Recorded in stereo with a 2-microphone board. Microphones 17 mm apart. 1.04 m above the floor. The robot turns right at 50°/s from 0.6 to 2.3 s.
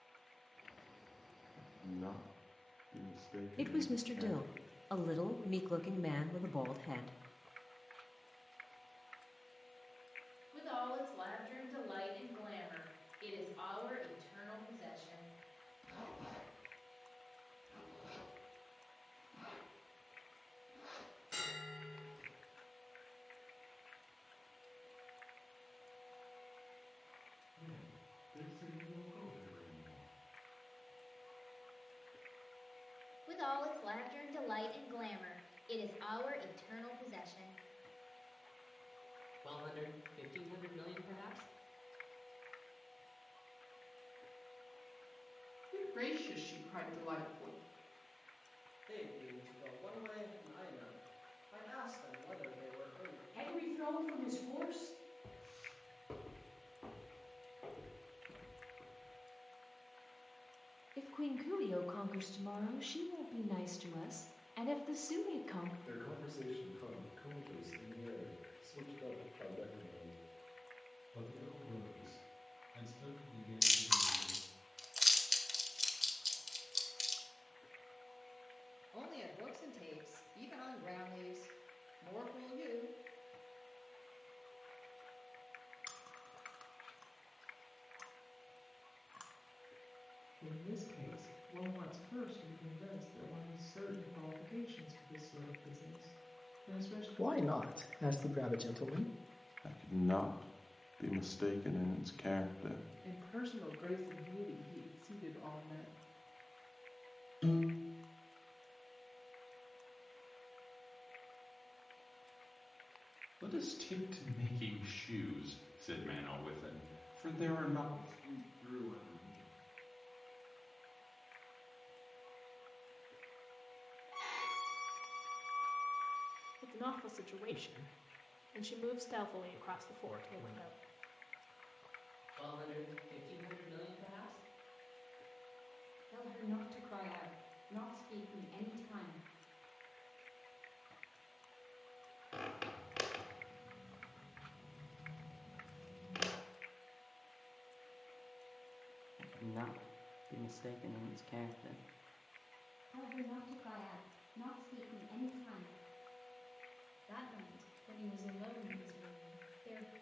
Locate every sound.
1.6 s a man speaking: 140° left, 1.0 m; by 4.6 s straight behind, 1.0 m
3.6 s a woman speaking: centre (ahead or behind), 0.6 m
10.5 s a woman speaking: 60° right (ahead or behind), 3 m
15.8 s a zipper: 30° right (ahead or behind), 2 m
21.3 s a bell: 75° right (ahead or behind), 4.5 m
27.6 s a man speaking: 70° right (ahead or behind), 2.5 m
33.3 s a woman speaking: 55° left (ahead or behind), 1.1 m
39.4 s a man speaking: 45° right (ahead or behind), 1.3 m
45.7 s a woman speaking: 60° right (ahead or behind), 2.5 m
48.9 s a man speaking: 55° right (ahead or behind), 3 m
53.3 s a woman speaking: 40° right (ahead or behind), 4 m
55.2 s footsteps: 70° right (ahead or behind), 3.5 m; by 59.1 s 75° right (ahead or behind), 6.5 m
61.0 s a woman speaking: 55° right (ahead or behind), 1.1 m
65.9 s a man speaking: 30° right (ahead or behind), 4 m
71.1 s a man speaking: 70° right (ahead or behind), 4.5 m
73.6 s chewing: 40° right (ahead or behind), 1.2 m
78.9 s a woman speaking: 25° right (ahead or behind), 1.8 m
85.9 s chewing: 70° right (ahead or behind), 0.9 m
90.4 s a woman speaking: 45° right (ahead or behind), 2 m
97.2 s a man speaking: 70° right (ahead or behind), 0.9 m
99.6 s a man speaking: 50° left (ahead or behind), 0.8 m
103.0 s a woman speaking: 30° right (ahead or behind), 1.8 m
107.4 s a piano: 40° right (ahead or behind), 2.5 m
113.4 s a man speaking: 85° right, 1.8 m
117.9 s a man speaking: 70° right (ahead or behind), 1.4 m
124.1 s a violin: 30° right (ahead or behind), 4.5 m
126.6 s a woman speaking: centre (ahead or behind), 0.6 m
132.4 s a man speaking: 75° right (ahead or behind), 4.5 m
136.1 s a woman speaking: 75° right (ahead or behind), 3 m
142.3 s a squeak: 35° left (ahead or behind), 1.2 m
149.2 s a man speaking: 45° right (ahead or behind), 0.6 m
152.9 s a woman speaking: 35° right (ahead or behind), 1.7 m
157.1 s a woman speaking: 55° right (ahead or behind), 2 m